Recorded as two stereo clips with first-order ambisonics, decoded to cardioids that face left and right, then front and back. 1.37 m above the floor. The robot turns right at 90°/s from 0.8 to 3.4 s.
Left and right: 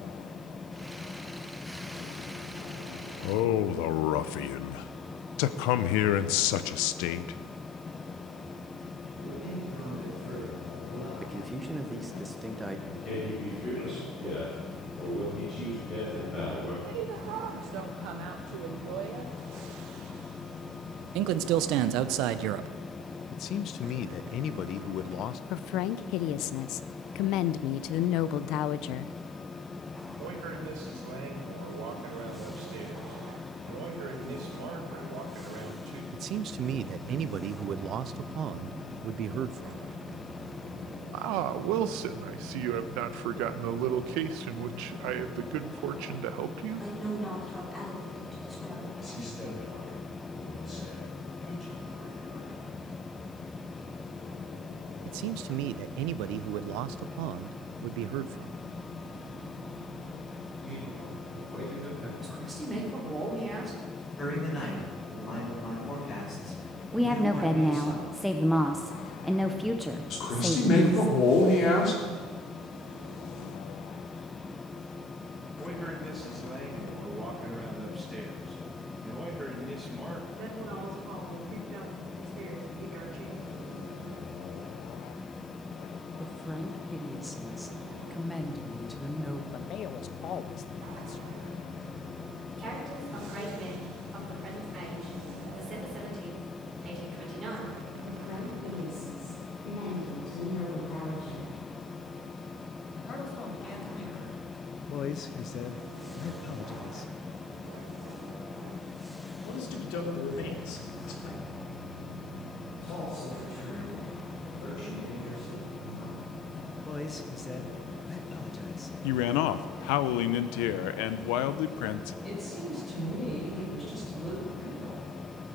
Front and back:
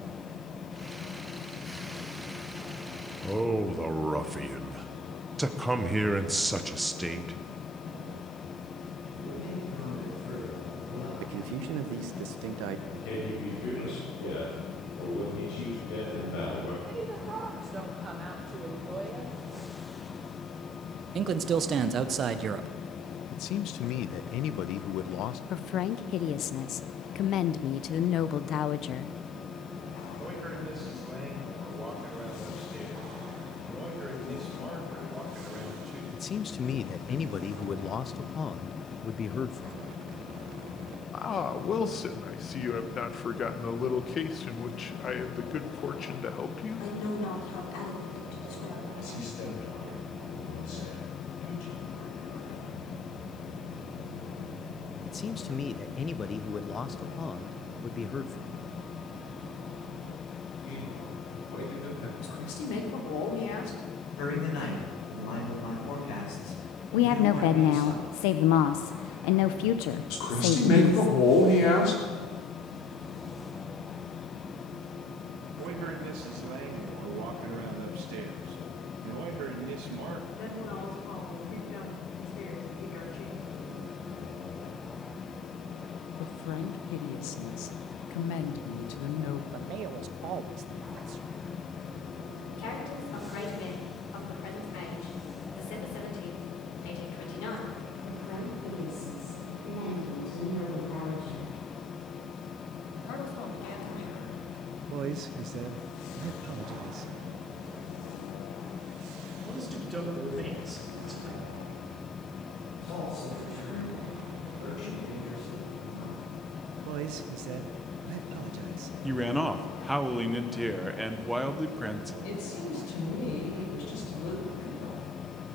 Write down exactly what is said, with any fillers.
Oh, the ruffian. To come here in such a state. The confusion of these distinct ideas. Can you be fearless? Yeah. Or will he choose death in battle? Maybe the Hawks don't come out to employ us. England still stands outside Europe. It seems to me that anybody who had lost... For frank hideousness, commend me to the noble dowager. Loiter in Missus Lang are walking around upstairs. Loiter and Miss Margaret are walking around too. It seems to me that anybody who had lost a pond would be heard from. Ah, Wilson, I see you have not forgotten a little case in which I have the good fortune to help you. I know not how adequate to describe as he stood on It seems to me that anybody who had lost a pond would be heard from. Christy make a roll, he asked? During the night, in line with my forecasts. We have no bed now, save the moss, and no future, save the make a hole, he asked? Loiter and Missus Lang were walking around upstairs. Loiter and Miss Mark. That's when I was home. Creeped up the stairs to get our chance. With frank hideousness, commend me to the noble. The male is always the master. Characters of great men of the present age, December seventeenth, eighteen twenty-nine. Frank hideousness, commend me to the noble dowager. Colonel Anthony. Boys, is there? I apologize. What is to be done with the remains? Boys, is that? I apologize. He ran off, howling in terror and wildly prancing. It seems to me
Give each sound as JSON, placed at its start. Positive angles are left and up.
{"t": 3.2, "sound": "a man speaking", "azimuth_deg": 80, "distance_m": 0.7}
{"t": 9.2, "sound": "a man speaking", "azimuth_deg": 5, "distance_m": 7.0}
{"t": 11.2, "sound": "a man speaking", "azimuth_deg": -170, "distance_m": 1.2}
{"t": 12.9, "sound": "a man speaking", "azimuth_deg": 25, "distance_m": 5.5}
{"t": 16.8, "sound": "a woman speaking", "azimuth_deg": -110, "distance_m": 0.9}
{"t": 21.1, "sound": "a man speaking", "azimuth_deg": -120, "distance_m": 0.8}
{"t": 23.3, "sound": "a man speaking", "azimuth_deg": 40, "distance_m": 0.6}
{"t": 25.5, "sound": "a woman speaking", "azimuth_deg": 55, "distance_m": 0.6}
{"t": 30.2, "sound": "a man speaking", "azimuth_deg": -95, "distance_m": 4.5}
{"t": 36.1, "sound": "a man speaking", "azimuth_deg": -55, "distance_m": 0.5}
{"t": 41.1, "sound": "a man speaking", "azimuth_deg": -65, "distance_m": 0.9}
{"t": 46.8, "sound": "a woman speaking", "azimuth_deg": 5, "distance_m": 4.0}
{"t": 48.9, "sound": "a man speaking", "azimuth_deg": 15, "distance_m": 7.0}
{"t": 55.0, "sound": "a man speaking", "azimuth_deg": -70, "distance_m": 0.6}
{"t": 60.6, "sound": "a man speaking", "azimuth_deg": -10, "distance_m": 7.5}
{"t": 62.2, "sound": "a man speaking", "azimuth_deg": -10, "distance_m": 3.5}
{"t": 64.2, "sound": "a man speaking", "azimuth_deg": 20, "distance_m": 6.5}
{"t": 66.9, "sound": "a woman speaking", "azimuth_deg": 0, "distance_m": 0.7}
{"t": 70.1, "sound": "a man speaking", "azimuth_deg": 35, "distance_m": 3.5}
{"t": 75.6, "sound": "a man speaking", "azimuth_deg": 180, "distance_m": 1.9}
{"t": 80.4, "sound": "a woman speaking", "azimuth_deg": -45, "distance_m": 3.5}
{"t": 86.2, "sound": "a woman speaking", "azimuth_deg": 5, "distance_m": 1.2}
{"t": 89.5, "sound": "a man speaking", "azimuth_deg": 140, "distance_m": 0.9}
{"t": 92.6, "sound": "a woman speaking", "azimuth_deg": -20, "distance_m": 4.5}
{"t": 98.0, "sound": "a woman speaking", "azimuth_deg": 40, "distance_m": 4.0}
{"t": 103.0, "sound": "a man speaking", "azimuth_deg": 30, "distance_m": 3.0}
{"t": 104.9, "sound": "a man speaking", "azimuth_deg": 140, "distance_m": 0.5}
{"t": 109.4, "sound": "a man speaking", "azimuth_deg": 100, "distance_m": 3.0}
{"t": 112.7, "sound": "a man speaking", "azimuth_deg": 45, "distance_m": 6.5}
{"t": 116.8, "sound": "a man speaking", "azimuth_deg": 165, "distance_m": 1.1}
{"t": 119.0, "sound": "a man speaking", "azimuth_deg": 95, "distance_m": 0.9}
{"t": 122.2, "sound": "a woman speaking", "azimuth_deg": 5, "distance_m": 5.0}